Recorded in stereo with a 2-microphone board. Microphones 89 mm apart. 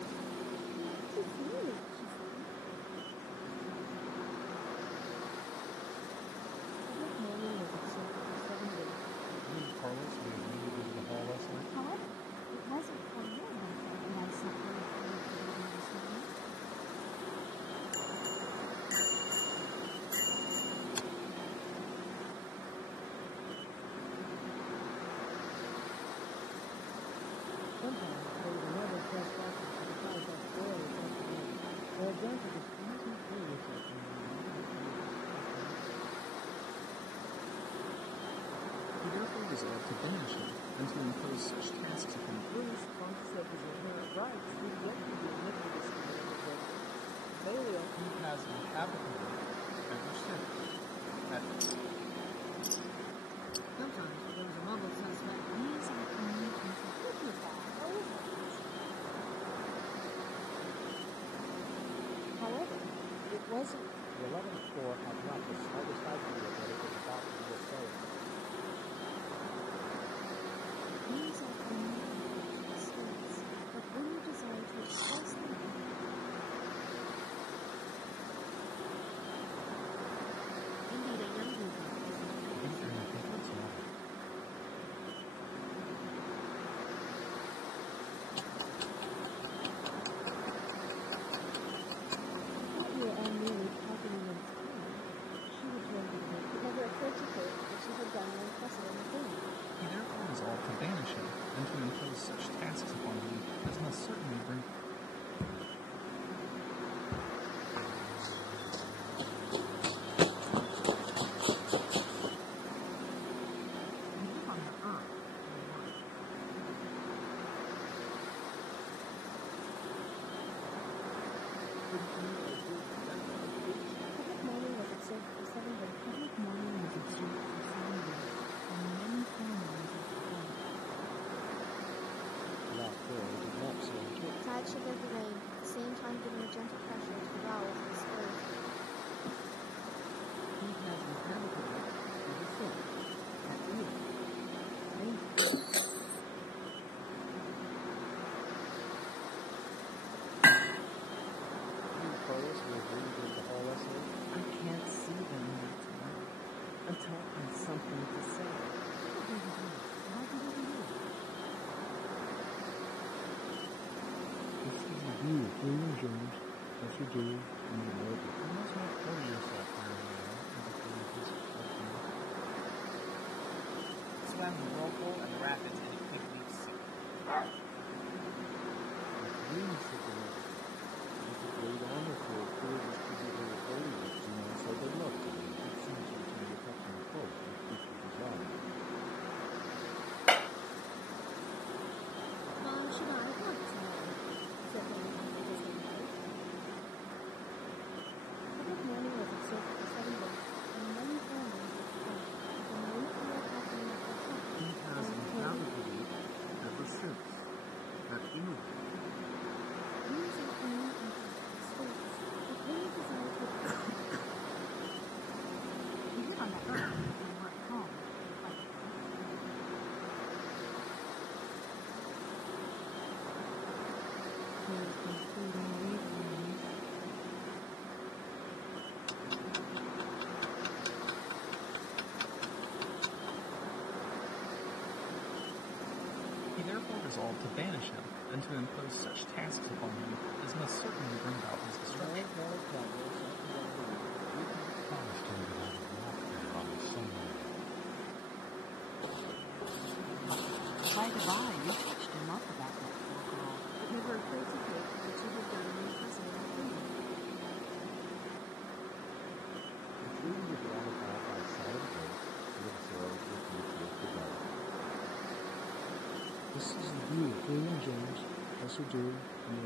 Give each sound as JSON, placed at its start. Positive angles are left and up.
{"t": 0.8, "sound": "a woman speaking", "side_deg": -70}
{"t": 6.9, "sound": "a woman speaking", "side_deg": -30}
{"t": 9.4, "sound": "a man speaking", "side_deg": 25}
{"t": 11.7, "sound": "a woman speaking", "side_deg": 50}
{"t": 17.9, "sound": "a bicycle bell", "side_deg": -45}
{"t": 21.0, "sound": "a finger snap", "side_deg": 20}
{"t": 27.8, "sound": "a man speaking", "side_deg": 45}
{"t": 32.8, "sound": "a man speaking", "side_deg": -55}
{"t": 39.0, "sound": "a man speaking", "side_deg": -65}
{"t": 42.5, "sound": "a woman speaking", "side_deg": 75}
{"t": 48.0, "sound": "a man speaking", "side_deg": 15}
{"t": 51.6, "sound": "a clink", "side_deg": 70}
{"t": 53.8, "sound": "a man speaking", "side_deg": 50}
{"t": 55.5, "sound": "a woman speaking", "side_deg": 0}
{"t": 57.0, "sound": "a woman speaking", "side_deg": -40}
{"t": 62.4, "sound": "a woman speaking", "side_deg": -5}
{"t": 64.2, "sound": "a man speaking", "side_deg": -5}
{"t": 71.0, "sound": "a woman speaking", "side_deg": -45}
{"t": 74.8, "sound": "tearing paper", "side_deg": -55}
{"t": 80.9, "sound": "a woman speaking", "side_deg": 10}
{"t": 82.5, "sound": "a man speaking", "side_deg": 30}
{"t": 88.4, "sound": "ticking", "side_deg": -35}
{"t": 92.6, "sound": "a woman speaking", "side_deg": -80}
{"t": 96.5, "sound": "a woman speaking", "side_deg": -45}
{"t": 99.8, "sound": "a man speaking", "side_deg": 5}
{"t": 103.6, "sound": "a thud", "side_deg": 35}
{"t": 107.8, "sound": "running footsteps", "side_deg": -30}
{"t": 114.2, "sound": "a woman speaking", "side_deg": -45}
{"t": 121.9, "sound": "a woman speaking", "side_deg": 0}
{"t": 124.2, "sound": "a woman speaking", "side_deg": -35}
{"t": 126.1, "sound": "a woman speaking", "side_deg": 15}
{"t": 132.7, "sound": "a man speaking", "side_deg": 0}
{"t": 134.4, "sound": "a woman speaking", "side_deg": -5}
{"t": 139.2, "sound": "a thud", "side_deg": 40}
{"t": 140.6, "sound": "a man speaking", "side_deg": 35}
{"t": 145.4, "sound": "breaking glass", "side_deg": 70}
{"t": 150.4, "sound": "hammering", "side_deg": -25}
{"t": 151.9, "sound": "a man speaking", "side_deg": 75}
{"t": 154.3, "sound": "a woman speaking", "side_deg": -10}
{"t": 159.0, "sound": "a man speaking", "side_deg": 30}
{"t": 164.6, "sound": "a man speaking", "side_deg": 20}
{"t": 168.4, "sound": "a man speaking", "side_deg": -25}
{"t": 174.3, "sound": "a man speaking", "side_deg": -40}
{"t": 177.3, "sound": "a dog barking", "side_deg": 20}
{"t": 179.2, "sound": "a man speaking", "side_deg": -25}
{"t": 184.2, "sound": "a man speaking", "side_deg": -65}
{"t": 190.3, "sound": "a clap", "side_deg": 15}
{"t": 192.6, "sound": "a woman speaking", "side_deg": 65}
{"t": 198.6, "sound": "a woman speaking", "side_deg": 60}
{"t": 202.6, "sound": "a woman speaking", "side_deg": -5}
{"t": 204.6, "sound": "a man speaking", "side_deg": -30}
{"t": 210.1, "sound": "a woman speaking", "side_deg": -40}
{"t": 213.6, "sound": "a cough", "side_deg": -5}
{"t": 216.1, "sound": "a woman speaking", "side_deg": 35}
{"t": 224.7, "sound": "a woman speaking", "side_deg": -15}
{"t": 229.1, "sound": "ticking", "side_deg": -65}
{"t": 236.6, "sound": "a man speaking", "side_deg": 15}
{"t": 241.9, "sound": "a man speaking", "side_deg": 60}
{"t": 244.9, "sound": "a man speaking", "side_deg": 15}
{"t": 249.0, "sound": "footsteps", "side_deg": 65}
{"t": 250.9, "sound": "a woman speaking", "side_deg": 10}
{"t": 253.8, "sound": "a woman speaking", "side_deg": 25}
{"t": 260.0, "sound": "a man speaking", "side_deg": 0}
{"t": 266.5, "sound": "a man speaking", "side_deg": 75}